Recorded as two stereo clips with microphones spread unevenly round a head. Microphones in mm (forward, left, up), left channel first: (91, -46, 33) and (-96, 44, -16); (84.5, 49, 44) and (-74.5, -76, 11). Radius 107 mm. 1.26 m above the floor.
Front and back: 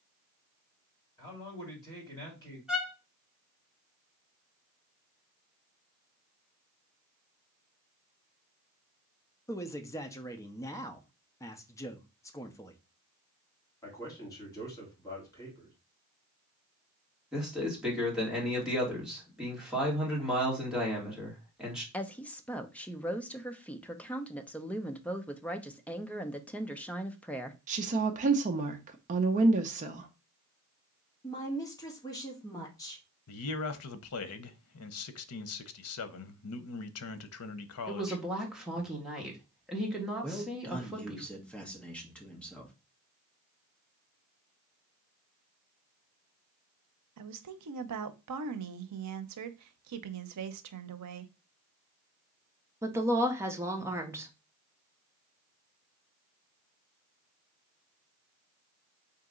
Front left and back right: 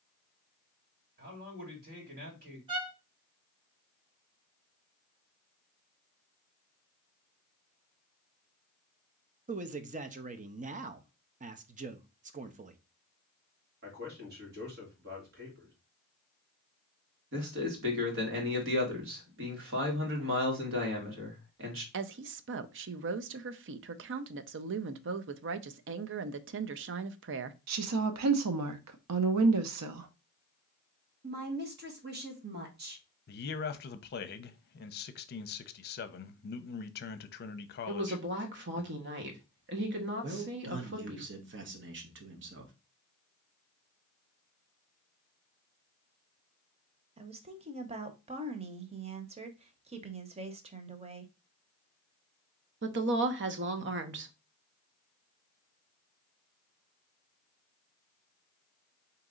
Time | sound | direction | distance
1.2 | a man speaking | 100° right | 2.5 m
2.7 | a violin | 90° right | 0.9 m
9.5 | a man speaking | 110° right | 0.6 m
13.8 | a man speaking | 100° right | 2 m
17.3 | a man speaking | 120° right | 1.8 m
21.9 | a woman speaking | 110° right | 0.5 m
27.7 | a woman speaking | 150° right | 0.5 m
31.2 | a woman speaking | 100° right | 1.3 m
33.3 | a man speaking | 5° right | 0.6 m
37.9 | a woman speaking | 125° right | 1.3 m
40.2 | a man speaking | 110° right | 1.1 m
47.2 | a woman speaking | 155° left | 0.6 m
52.8 | a woman speaking | 135° right | 0.8 m